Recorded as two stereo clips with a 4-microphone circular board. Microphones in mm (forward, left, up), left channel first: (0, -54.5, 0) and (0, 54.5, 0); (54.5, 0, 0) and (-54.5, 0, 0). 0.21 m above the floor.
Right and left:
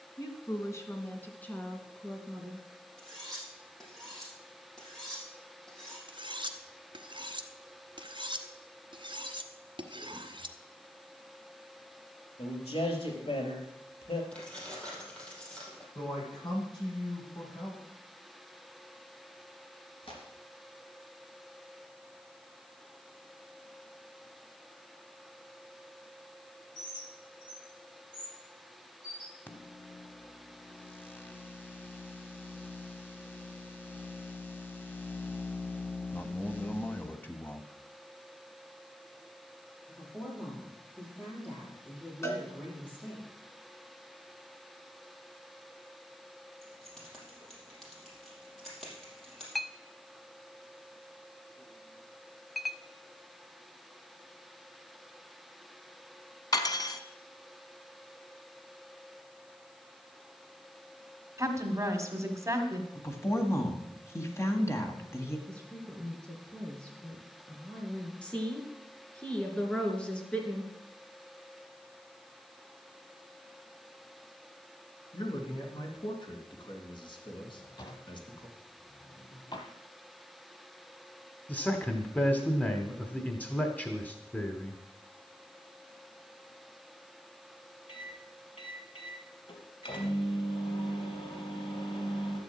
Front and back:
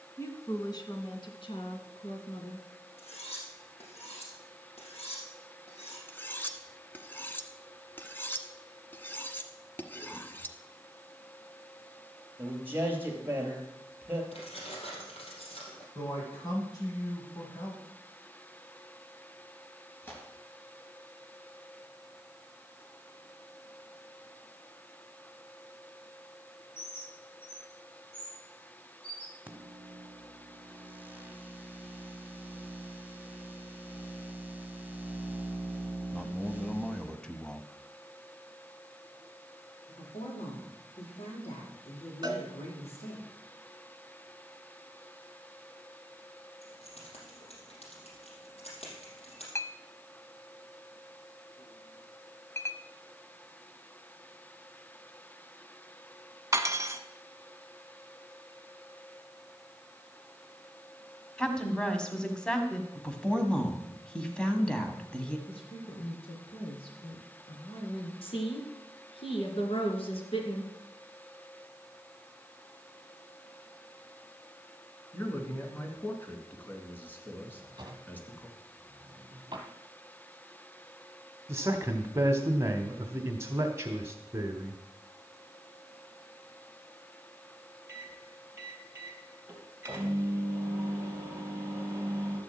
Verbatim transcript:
You foolish romantic child, yelled Mother. We judged it better, but... So I come to you for help. Not more than a mile or two off. Before long, we found out we were made a great mistake. Captain Bryce was exactly... Before long, he found out that he had... This frequently took place, but why... See? He of the rose is bitten. You're looking at my portrait, declared Missus Phillips, as the cook. The second bears the name of the intellectualist theory.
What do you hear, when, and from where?
0.2 s a woman speaking: 50° right, 1.9 m; by 2.7 s straight ahead, 3 m
3.0 s cutlery clinking: 5° right, 4.5 m
6.1 s cutlery clinking: 65° left, 1.0 m
12.4 s a man speaking: 110° right, 4 m
14.3 s keys jangling: 10° right, 4 m
15.9 s a man speaking: 50° right, 9.5 m
20.0 s tearing paper: 70° right, 3.5 m
26.8 s a bird: 10° right, 8.5 m
29.5 s a microwave: 135° right, 1.2 m
36.1 s a man speaking: 65° right, 1.0 m
39.9 s a woman speaking: 15° right, 7.5 m
42.2 s a cowbell: 145° right, 1.8 m
46.6 s keys jangling: 5° right, 5 m
49.5 s a clink: straight ahead, 0.6 m
56.5 s cutlery clinking: 130° right, 1.0 m
61.4 s a woman speaking: 70° left, 1.6 m
63.0 s a woman speaking: 70° right, 1.7 m
65.5 s a woman speaking: 15° right, 4 m
68.2 s a woman speaking: 10° right, 2.5 m
75.1 s a man speaking: 70° right, 2.5 m
77.5 s a drawer: 130° right, 1.8 m
81.5 s a man speaking: 150° right, 1.1 m
87.9 s a microwave: 115° right, 3.5 m